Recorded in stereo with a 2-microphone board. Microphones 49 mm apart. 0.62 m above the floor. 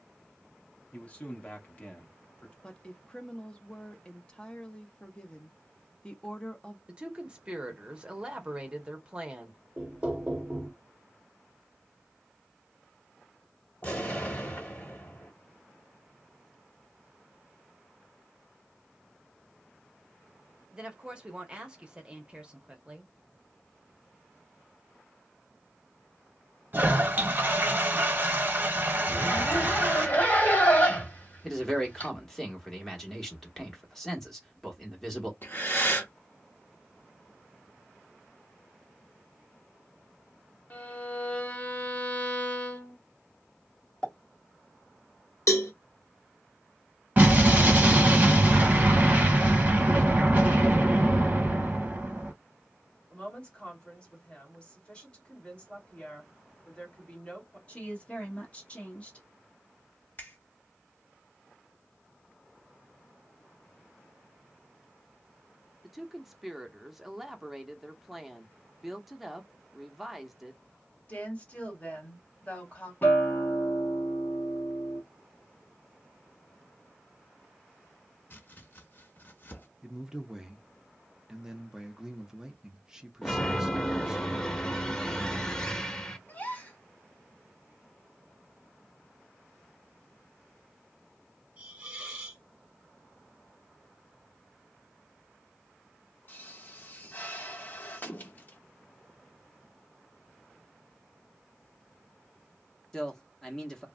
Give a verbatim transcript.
He was soon back again. But if criminals were entirely forgiven, the order of the two conspirators elaborated their plan. Then of course we won't ask you, said Ann Pearson quickly. It is a very common thing for the imagination to paint for the senses, both in the visible... A moment's conference with him was sufficient to convince Lapierre that there could be no... She is very much changed. The two conspirators elaborated their plan, built it up, revised it. Stand still, then, thou cock... It moved away, and then, by a gleam of lightning, she perceived... Still, I mean to...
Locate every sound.
0.9 s a man speaking: 30° left (ahead or behind), 1.0 m
2.6 s a woman speaking: 20° left (ahead or behind), 0.5 m
6.9 s a woman speaking: 20° right (ahead or behind), 0.8 m
9.8 s knocking: 25° right (ahead or behind), 0.8 m
13.8 s an explosion: 30° left (ahead or behind), 1.5 m
20.7 s a woman speaking: 20° right (ahead or behind), 0.9 m
26.7 s a toilet flushing: 40° right (ahead or behind), 0.6 m
29.1 s a zipper: 35° left (ahead or behind), 1.5 m
31.4 s a man speaking: 5° left (ahead or behind), 1.2 m
35.4 s breathing: 40° left (ahead or behind), 0.8 m
40.7 s a violin: 35° left (ahead or behind), 0.6 m
44.0 s a pop: 15° left (ahead or behind), 1.5 m
45.5 s a cowbell: 70° left (ahead or behind), 0.8 m
47.2 s an explosion: 35° right (ahead or behind), 0.9 m
53.1 s a woman speaking: 20° left (ahead or behind), 1.8 m
57.7 s a woman speaking: 25° left (ahead or behind), 1.1 m
60.2 s a finger snap: 45° left (ahead or behind), 1.4 m
65.8 s a woman speaking: 5° right (ahead or behind), 0.6 m
71.1 s a woman speaking: 30° left (ahead or behind), 1.7 m
73.0 s a guitar: 35° left (ahead or behind), 1.1 m
78.3 s chopping: 40° left (ahead or behind), 0.8 m
79.8 s a man speaking: 15° right (ahead or behind), 0.6 m
83.2 s a chime: 15° left (ahead or behind), 0.6 m
86.3 s a gasp: 35° left (ahead or behind), 1.3 m
91.6 s a hiss: 25° right (ahead or behind), 1.2 m
96.3 s a pop: 40° left (ahead or behind), 0.7 m
102.9 s a man speaking: 10° left (ahead or behind), 0.8 m